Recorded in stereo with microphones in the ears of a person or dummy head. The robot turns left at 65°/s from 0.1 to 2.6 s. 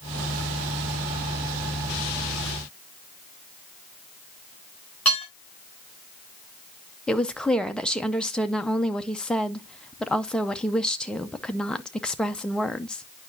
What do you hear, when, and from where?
5.0 s dishes clattering: 5° left (ahead or behind), 6.5 m
7.1 s a woman speaking: centre (ahead or behind), 0.5 m